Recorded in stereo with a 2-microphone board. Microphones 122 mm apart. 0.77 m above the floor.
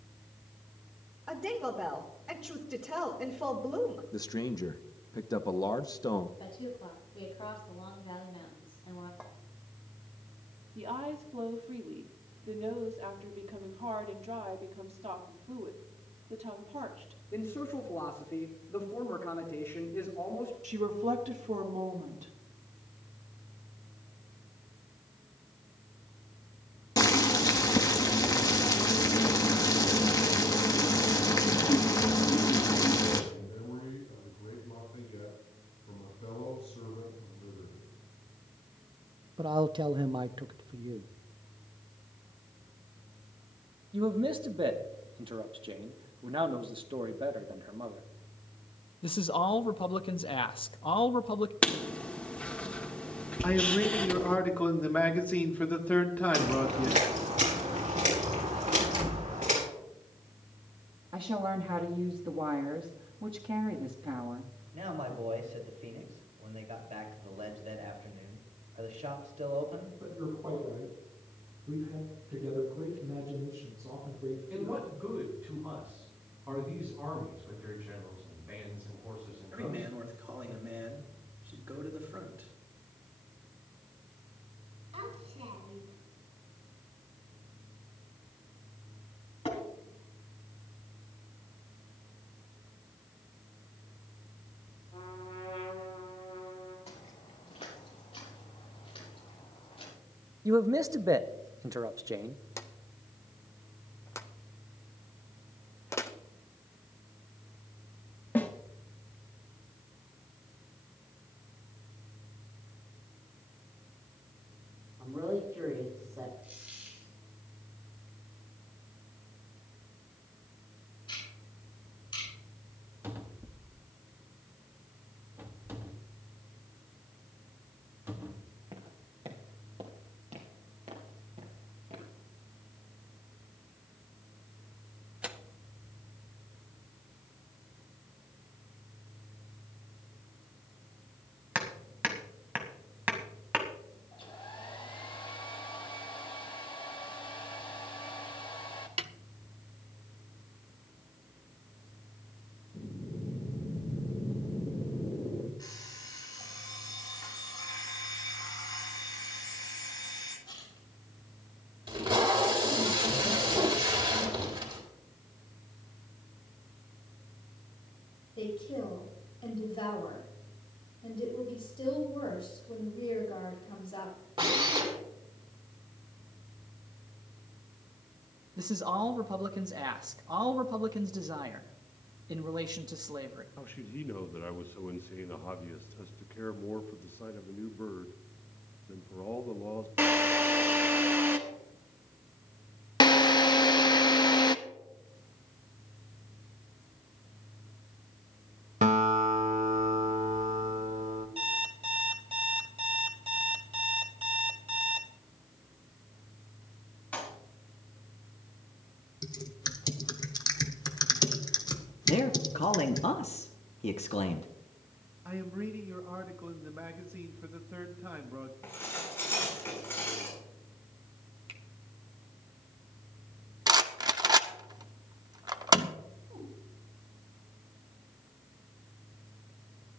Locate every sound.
1.3 s a woman speaking: 10° right (ahead or behind), 1.9 m
4.1 s a man speaking: 30° left (ahead or behind), 0.7 m
6.4 s a woman speaking: 45° left (ahead or behind), 7 m
9.2 s a clink: 10° right (ahead or behind), 2 m
10.8 s a woman speaking: 60° right (ahead or behind), 1.8 m
17.3 s a man speaking: 30° left (ahead or behind), 1.9 m
20.6 s a woman speaking: 70° right (ahead or behind), 1.7 m
27.0 s boiling: 30° left (ahead or behind), 1.2 m
33.3 s a man speaking: 55° left (ahead or behind), 4 m
39.4 s a man speaking: 40° right (ahead or behind), 0.6 m
43.9 s a man speaking: 45° right (ahead or behind), 1.2 m
49.0 s a man speaking: 45° left (ahead or behind), 0.6 m
51.6 s writing: 10° left (ahead or behind), 1.6 m
53.4 s a man speaking: 10° left (ahead or behind), 1.4 m
56.3 s footsteps: 75° right (ahead or behind), 4.5 m; by 59.6 s 80° right, 7 m
58.8 s a door slam: 45° right (ahead or behind), 4 m
61.1 s a woman speaking: 40° right (ahead or behind), 1.4 m
64.7 s a man speaking: 75° right (ahead or behind), 3 m
70.0 s a man speaking: 35° right (ahead or behind), 8 m
74.5 s a man speaking: 15° right (ahead or behind), 8 m
79.5 s a man speaking: 25° right (ahead or behind), 2.5 m
84.9 s a child speaking: 55° right (ahead or behind), 5.5 m
89.5 s tapping: 55° left (ahead or behind), 3.5 m
94.9 s a trumpet: 50° left (ahead or behind), 8 m
96.9 s footsteps: 60° left (ahead or behind), 3 m; by 99.9 s 50° left (ahead or behind), 7 m
100.5 s a man speaking: 25° right (ahead or behind), 0.6 m
102.6 s a drawer: 25° left (ahead or behind), 0.8 m
108.3 s a snare drum: 15° left (ahead or behind), 1.5 m
115.0 s a man speaking: 25° right (ahead or behind), 8.5 m
116.4 s a dropped coin: 15° right (ahead or behind), 6.5 m
121.1 s ticking: 40° left (ahead or behind), 7 m
123.0 s a cupboard door: 15° right (ahead or behind), 1.4 m
128.7 s footsteps: 45° right (ahead or behind), 2.5 m; by 132.1 s 70° right (ahead or behind), 4 m
135.2 s tearing paper: 10° right (ahead or behind), 0.8 m
141.6 s hammering: 15° right (ahead or behind), 2 m
144.1 s a hair dryer: 40° left (ahead or behind), 1.4 m
149.0 s a snare drum: 50° right (ahead or behind), 0.6 m
152.7 s breathing: 35° left (ahead or behind), 2 m
155.6 s an alarm clock: 30° left (ahead or behind), 7.5 m
160.4 s a splash: 35° left (ahead or behind), 4 m
161.9 s tape being pulled: 45° right (ahead or behind), 3.5 m
168.4 s a woman speaking: 45° left (ahead or behind), 5 m
174.4 s a drill: 45° right (ahead or behind), 3.5 m
178.6 s a man speaking: 35° right (ahead or behind), 1.1 m
183.6 s a man speaking: 20° left (ahead or behind), 0.9 m
190.0 s a drill: 20° right (ahead or behind), 1.2 m
193.0 s a drill: 35° left (ahead or behind), 0.6 m
198.8 s a guitar: 80° right, 1.3 m
201.4 s an alarm clock: 45° right (ahead or behind), 1.9 m
207.1 s a pop: 10° left (ahead or behind), 4 m
209.2 s typing on a keyboard: 30° left (ahead or behind), 0.9 m
212.1 s a man speaking: 60° left (ahead or behind), 0.9 m
215.2 s a man speaking: 20° right (ahead or behind), 1.0 m
218.6 s dishes clattering: 20° left (ahead or behind), 5.5 m
221.5 s a finger snap: 50° right (ahead or behind), 1.2 m
223.7 s a rattle: 30° right (ahead or behind), 0.6 m
226.3 s a cat meowing: 70° right (ahead or behind), 8 m